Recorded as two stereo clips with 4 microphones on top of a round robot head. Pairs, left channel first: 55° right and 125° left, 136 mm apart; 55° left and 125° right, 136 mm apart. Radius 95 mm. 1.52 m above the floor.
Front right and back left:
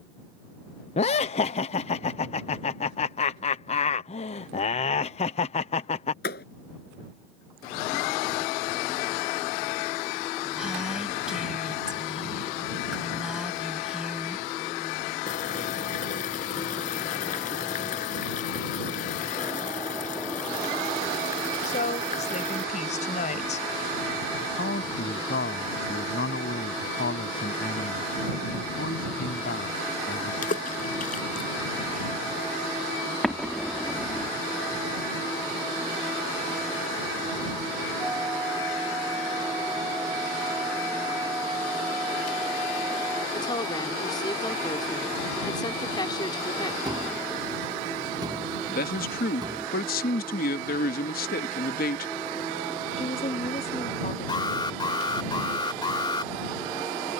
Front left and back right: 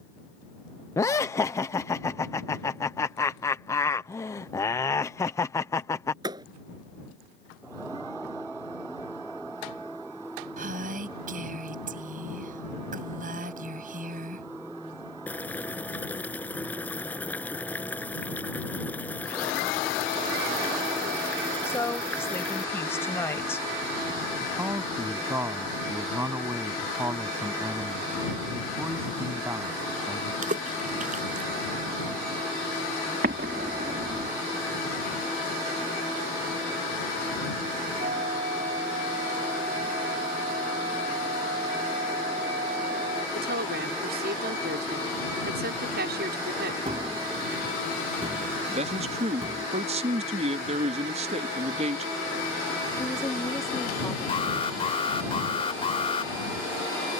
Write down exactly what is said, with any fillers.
So, sleep in peace tonight. How could a dog be run away to follow some animal and the voice came down and The telegram received on Thursday and sent the cashier to the bank. That is true, but it seems to me that there is a mistake in the date. There is a notice in the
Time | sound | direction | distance
1.0 | laughter | 15° right | ?
6.2 | a thud | 60° right | ?
10.6 | a woman speaking | 150° right | ?
15.3 | boiling | 20° right | ?
21.6 | a woman speaking | 15° right | ?
24.4 | a man speaking | 50° right | ?
30.4 | a splash | 85° right | ?
33.2 | an explosion | 145° right | ?
38.0 | a flute | 160° right | ?
43.4 | a woman speaking | 120° right | ?
46.9 | tapping | 175° right | ?
48.7 | a man speaking | 75° right | ?
53.0 | a woman speaking | 10° right | ?
54.3 | an alarm | 5° left | ?